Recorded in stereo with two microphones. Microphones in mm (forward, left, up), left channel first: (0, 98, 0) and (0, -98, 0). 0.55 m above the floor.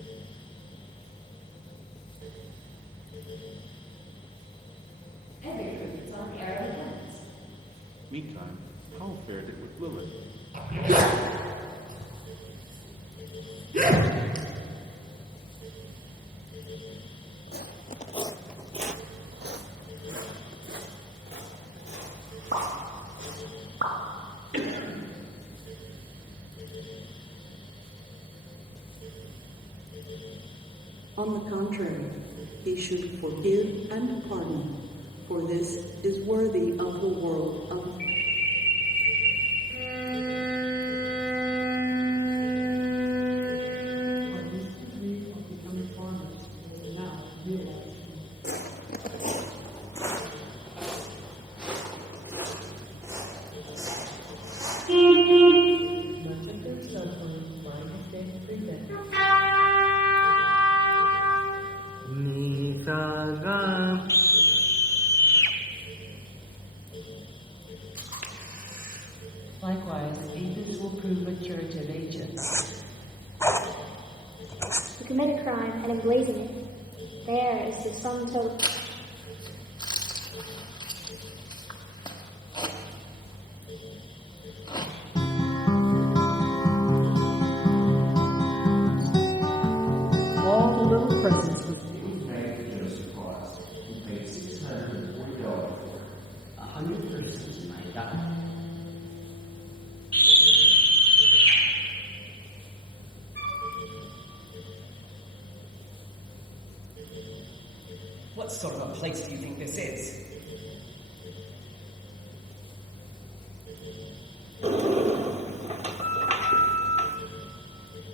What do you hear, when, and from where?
5.4 s a woman speaking: 40° left (ahead or behind), 6 m
8.1 s a man speaking: 30° right (ahead or behind), 1.0 m
10.5 s a zipper: 45° right (ahead or behind), 2.5 m
17.5 s footsteps: 60° left (ahead or behind), 1.2 m; by 23.5 s 80° right, 5.5 m
22.5 s a pop: 75° right (ahead or behind), 2.5 m
24.5 s a cough: 65° right (ahead or behind), 2.5 m
31.2 s a woman speaking: 50° right (ahead or behind), 1.7 m
38.0 s an alarm: 70° right (ahead or behind), 5 m
39.7 s a violin: 75° right (ahead or behind), 5 m
44.3 s a woman speaking: 35° right (ahead or behind), 4 m
48.4 s footsteps: 70° left (ahead or behind), 1.5 m; by 54.8 s 15° right (ahead or behind), 7 m
54.9 s a car horn: 45° right (ahead or behind), 5.5 m
56.2 s a woman speaking: 55° right (ahead or behind), 2 m
58.9 s a trumpet: 65° left (ahead or behind), 5 m
62.0 s singing: 10° right (ahead or behind), 1.0 m
64.1 s a scream: 15° left (ahead or behind), 0.8 m
68.0 s a camera shutter: 45° right (ahead or behind), 1.7 m
69.6 s a woman speaking: 5° left (ahead or behind), 3 m
72.4 s a zipper: 15° left (ahead or behind), 0.8 m
75.0 s a woman speaking: 40° right (ahead or behind), 1.1 m
78.6 s a zipper: 20° left (ahead or behind), 1.1 m
85.2 s a guitar: 25° left (ahead or behind), 0.9 m
90.4 s a woman speaking: 10° right (ahead or behind), 0.8 m
91.9 s a man speaking: 5° right (ahead or behind), 4 m
96.6 s a man speaking: 10° left (ahead or behind), 4 m
98.1 s a guitar: 80° left, 1.9 m
100.1 s a scream: 25° right (ahead or behind), 6 m
103.3 s a flute: 70° right (ahead or behind), 6 m
108.3 s a man speaking: 40° right (ahead or behind), 2.5 m
114.6 s a sliding door: 35° right (ahead or behind), 0.9 m